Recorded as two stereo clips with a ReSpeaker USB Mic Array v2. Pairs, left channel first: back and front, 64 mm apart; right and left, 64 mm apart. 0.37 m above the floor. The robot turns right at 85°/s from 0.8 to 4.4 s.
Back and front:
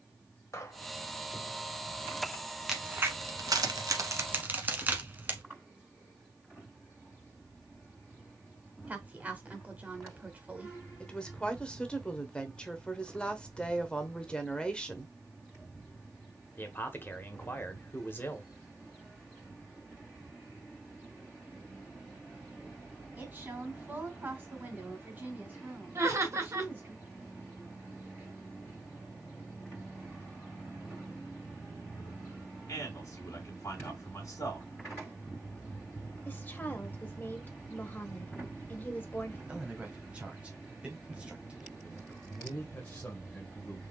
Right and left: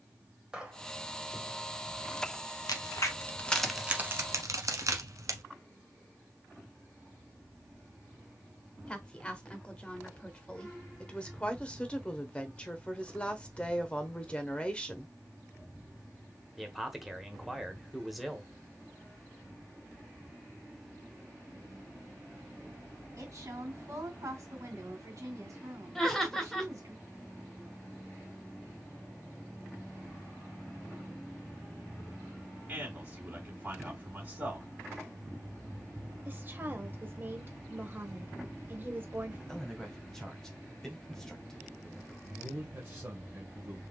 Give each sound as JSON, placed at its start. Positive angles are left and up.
{"t": 0.5, "sound": "a gunshot", "azimuth_deg": 160, "distance_m": 1.2}
{"t": 2.7, "sound": "a crack", "azimuth_deg": -85, "distance_m": 0.9}
{"t": 8.9, "sound": "a woman speaking", "azimuth_deg": -35, "distance_m": 1.1}
{"t": 11.0, "sound": "a woman speaking", "azimuth_deg": -130, "distance_m": 0.9}
{"t": 16.6, "sound": "a man speaking", "azimuth_deg": 180, "distance_m": 1.1}
{"t": 23.2, "sound": "a woman speaking", "azimuth_deg": 60, "distance_m": 2.5}
{"t": 25.9, "sound": "laughter", "azimuth_deg": -5, "distance_m": 2.0}
{"t": 32.7, "sound": "a man speaking", "azimuth_deg": 140, "distance_m": 2.0}
{"t": 36.2, "sound": "a woman speaking", "azimuth_deg": 130, "distance_m": 1.1}
{"t": 39.5, "sound": "a man speaking", "azimuth_deg": -20, "distance_m": 1.4}
{"t": 42.2, "sound": "a man speaking", "azimuth_deg": 125, "distance_m": 1.3}